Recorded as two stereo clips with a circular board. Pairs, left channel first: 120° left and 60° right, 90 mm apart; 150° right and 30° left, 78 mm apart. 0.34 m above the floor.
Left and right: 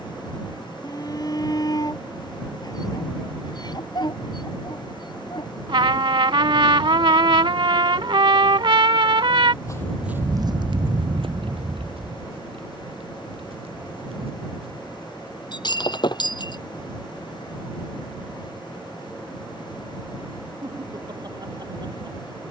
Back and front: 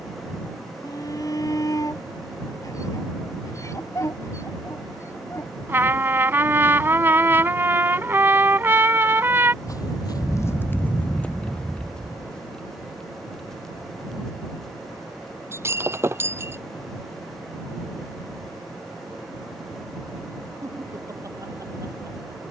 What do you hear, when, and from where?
0.8 s a shout: 170° left; by 5.5 s 155° left
5.7 s a trumpet: 35° right
9.6 s footsteps: 165° left; by 15.4 s 65° right
15.5 s breaking glass: 85° left
20.6 s laughter: 20° right